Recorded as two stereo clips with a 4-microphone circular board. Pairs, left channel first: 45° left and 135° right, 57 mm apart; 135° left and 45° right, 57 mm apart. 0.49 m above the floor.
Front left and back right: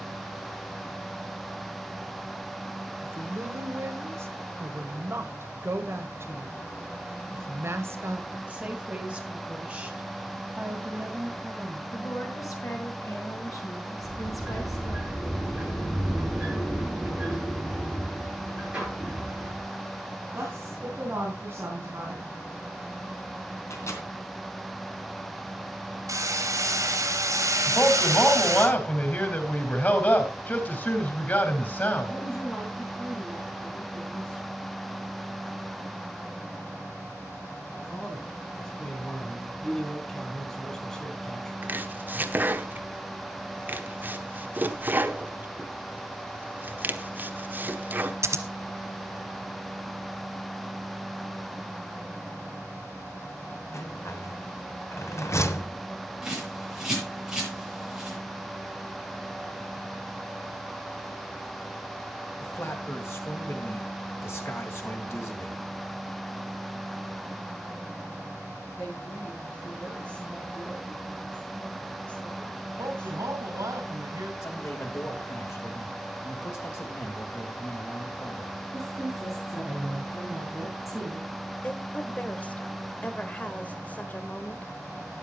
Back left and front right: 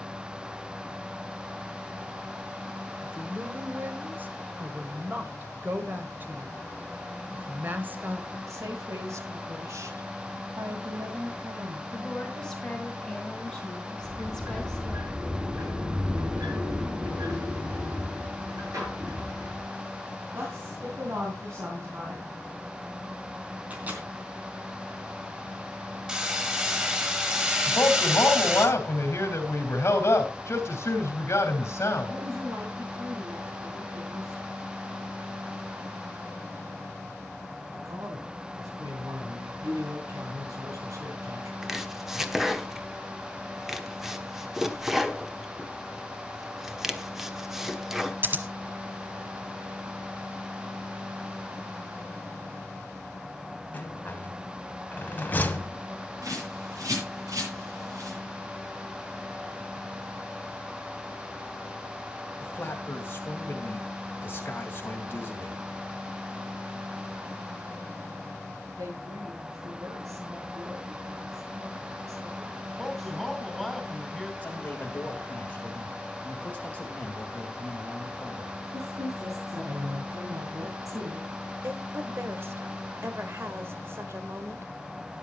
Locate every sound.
3.0 s a woman speaking: 100° right, 1.8 m
8.5 s a woman speaking: 65° right, 2.5 m
11.9 s a woman speaking: 55° left, 4.5 m
14.0 s a sliding door: 65° right, 9.5 m
20.3 s a woman speaking: 80° right, 4.5 m
23.7 s a microwave: 15° left, 3.5 m
26.1 s hammering: 120° right, 4 m
27.7 s a man speaking: 100° left, 3.5 m
32.1 s a woman speaking: 35° right, 5 m
37.7 s a man speaking: 35° right, 3.5 m
41.6 s chopping: 125° right, 1.1 m
48.2 s scissors: 100° right, 1.5 m
53.7 s a rattle: 75° left, 1.5 m
56.2 s a bird: 55° right, 9 m
62.4 s a man speaking: 85° left, 2.5 m
68.8 s a woman speaking: 20° right, 6.5 m
72.7 s a man speaking: 135° right, 3 m
74.4 s a man speaking: 75° left, 3.5 m
78.7 s a woman speaking: 50° right, 5.5 m
81.6 s a woman speaking: 15° right, 1.6 m